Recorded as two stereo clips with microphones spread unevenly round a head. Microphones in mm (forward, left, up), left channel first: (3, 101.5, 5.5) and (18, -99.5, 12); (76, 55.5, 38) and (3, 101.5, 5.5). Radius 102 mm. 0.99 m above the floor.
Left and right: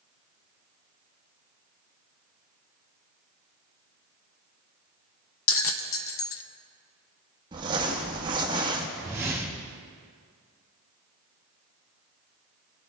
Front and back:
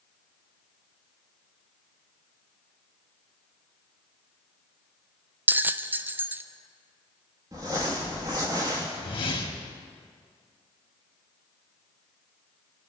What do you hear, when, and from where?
5.5 s a bell: 90° left, 0.6 m
7.5 s crumpling: 155° right, 1.2 m
9.0 s a whoosh: 10° right, 2 m